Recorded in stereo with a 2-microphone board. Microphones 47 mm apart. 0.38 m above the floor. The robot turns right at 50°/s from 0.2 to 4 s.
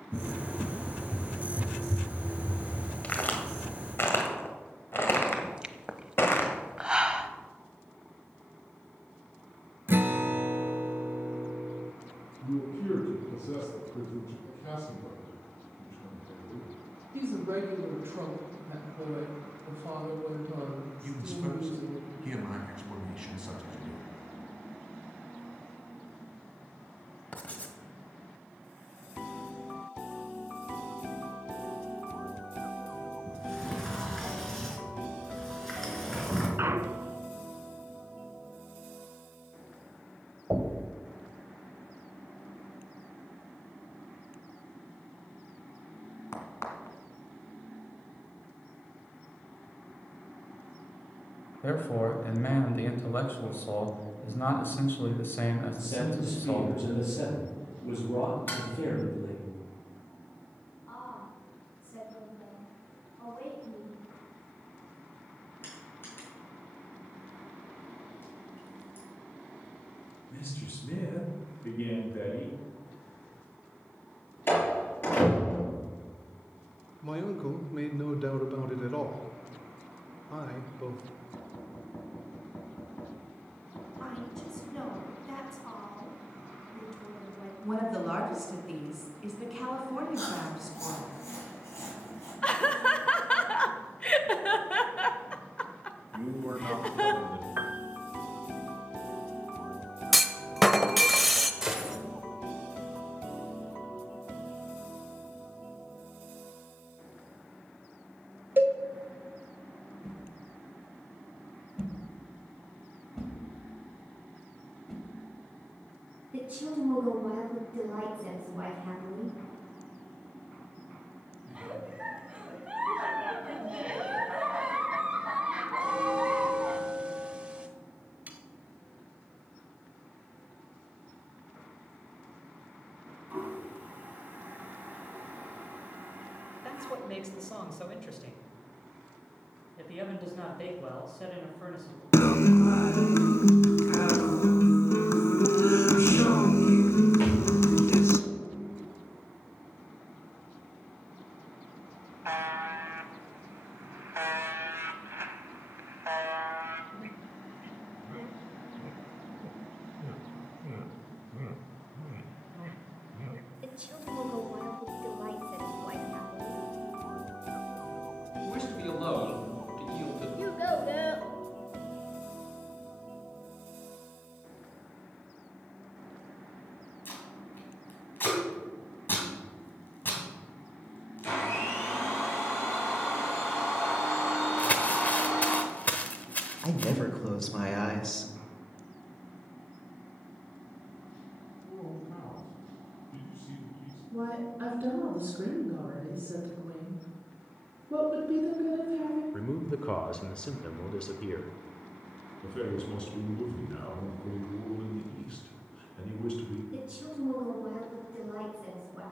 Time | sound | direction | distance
0.1 | a cupboard door | 20° right (ahead or behind) | 4 m
3.0 | a crack | 30° left (ahead or behind) | 1.7 m
5.4 | a pop | 20° right (ahead or behind) | 0.8 m
9.9 | a guitar | 55° right (ahead or behind) | 0.9 m
12.4 | a man speaking | 70° left (ahead or behind) | 4 m
17.1 | a woman speaking | 55° right (ahead or behind) | 2.5 m
21.0 | a man speaking | 15° right (ahead or behind) | 3 m
27.3 | writing | 35° left (ahead or behind) | 1.5 m
33.3 | a sliding door | 10° left (ahead or behind) | 3.5 m
36.6 | a clunk | 70° right (ahead or behind) | 0.5 m
40.5 | knocking | 45° right (ahead or behind) | 2.0 m
46.3 | a crack | 80° left | 1.6 m
51.6 | a man speaking | 50° left (ahead or behind) | 1.8 m
55.8 | a man speaking | 75° left (ahead or behind) | 6.5 m
58.5 | dishes clattering | 45° left (ahead or behind) | 2.5 m
60.9 | a woman speaking | 50° left (ahead or behind) | 4.5 m
65.6 | crushing | 55° left (ahead or behind) | 5 m
70.3 | a man speaking | 50° left (ahead or behind) | 4.5 m
74.5 | a door slam | 50° left (ahead or behind) | 5 m
77.0 | a man speaking | 5° left (ahead or behind) | 0.9 m
81.3 | knocking | 45° left (ahead or behind) | 2.5 m
84.0 | a woman speaking | 10° left (ahead or behind) | 3.5 m
87.6 | a woman speaking | 5° right (ahead or behind) | 4 m
90.1 | chewing | 80° left | 6 m
92.4 | laughter | 25° left (ahead or behind) | 1.0 m
96.1 | a man speaking | 50° right (ahead or behind) | 2.5 m
97.6 | a piano | 50° right (ahead or behind) | 0.6 m
100.1 | a clunk | centre (ahead or behind) | 0.8 m
101.6 | a gunshot | 10° right (ahead or behind) | 1.3 m
108.6 | a cowbell | 50° right (ahead or behind) | 1.5 m
110.0 | a whoosh | 5° left (ahead or behind) | 2.5 m
116.3 | a woman speaking | 25° right (ahead or behind) | 3 m
121.5 | a giggle | 25° right (ahead or behind) | 1.1 m
125.8 | a bell | 25° right (ahead or behind) | 1.3 m
128.3 | sawing | 40° right (ahead or behind) | 1.3 m
133.3 | a toilet flushing | 40° right (ahead or behind) | 1.9 m
136.6 | a man speaking | 15° left (ahead or behind) | 2 m
139.8 | a man speaking | 5° left (ahead or behind) | 1.5 m
142.1 | a guitar | 75° left (ahead or behind) | 0.5 m
147.2 | a thud | 70° left (ahead or behind) | 4 m
152.2 | a buzzer | 70° right (ahead or behind) | 0.9 m
156.9 | a squeak | 45° right (ahead or behind) | 0.9 m
163.6 | a woman speaking | 25° right (ahead or behind) | 1.4 m
168.4 | a man speaking | 20° left (ahead or behind) | 3 m
170.4 | a child speaking | 45° left (ahead or behind) | 0.7 m
177.1 | tape being pulled | 50° left (ahead or behind) | 3 m
181.2 | a blender | 70° left (ahead or behind) | 5.5 m
184.6 | crumpling | 35° left (ahead or behind) | 1.1 m
186.6 | a man speaking | 10° left (ahead or behind) | 1.4 m
191.7 | a man speaking | 50° left (ahead or behind) | 2.5 m
194.1 | a woman speaking | 40° right (ahead or behind) | 3.5 m
199.3 | a man speaking | 20° left (ahead or behind) | 0.8 m
202.4 | a man speaking | 20° left (ahead or behind) | 3.5 m
206.7 | a woman speaking | 20° right (ahead or behind) | 4.5 m